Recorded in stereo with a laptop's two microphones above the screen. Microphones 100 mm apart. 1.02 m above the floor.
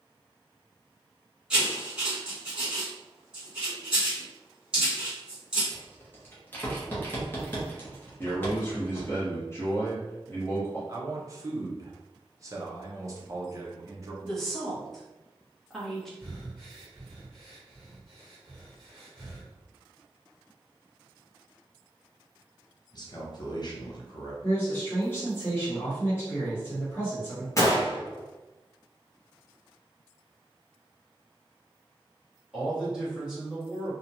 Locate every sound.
1.5 s writing: 10° right (ahead or behind), 1.5 m
5.7 s a rattle: 20° left (ahead or behind), 0.7 m
8.2 s a man speaking: 25° left (ahead or behind), 1.1 m
10.9 s a man speaking: 35° right (ahead or behind), 0.5 m
14.2 s a woman speaking: centre (ahead or behind), 0.8 m
16.2 s breathing: centre (ahead or behind), 1.6 m
22.9 s a man speaking: 45° left (ahead or behind), 0.9 m
24.4 s a man speaking: 20° left (ahead or behind), 1.2 m
27.6 s a gunshot: 30° left (ahead or behind), 0.6 m
32.5 s a man speaking: 10° right (ahead or behind), 1.4 m